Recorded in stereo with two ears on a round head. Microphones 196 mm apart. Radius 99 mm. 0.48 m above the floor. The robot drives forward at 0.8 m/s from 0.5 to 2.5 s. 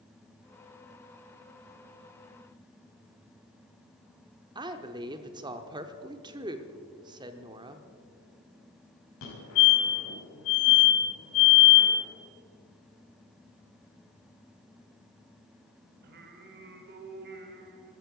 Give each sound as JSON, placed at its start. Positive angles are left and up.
{"t": 4.5, "sound": "a woman speaking", "side_deg": -20, "distance_m": 0.9}
{"t": 9.2, "sound": "a fire alarm", "side_deg": 65, "distance_m": 6.0}
{"t": 16.0, "sound": "singing", "side_deg": -50, "distance_m": 1.9}